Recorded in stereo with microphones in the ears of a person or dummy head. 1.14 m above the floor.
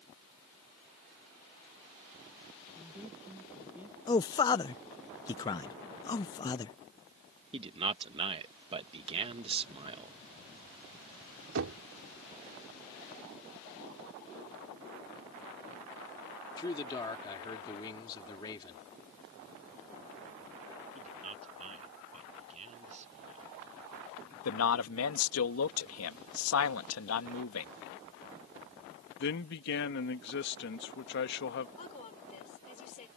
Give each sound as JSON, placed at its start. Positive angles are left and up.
{"t": 2.8, "sound": "a man speaking", "side_deg": -10}
{"t": 4.1, "sound": "a man speaking", "side_deg": 20}
{"t": 7.5, "sound": "a man speaking", "side_deg": -35}
{"t": 11.6, "sound": "knocking", "side_deg": -75}
{"t": 16.6, "sound": "a man speaking", "side_deg": 25}
{"t": 20.9, "sound": "a man speaking", "side_deg": -40}
{"t": 24.4, "sound": "a man speaking", "side_deg": 80}
{"t": 29.2, "sound": "a man speaking", "side_deg": 60}
{"t": 31.8, "sound": "a woman speaking", "side_deg": 40}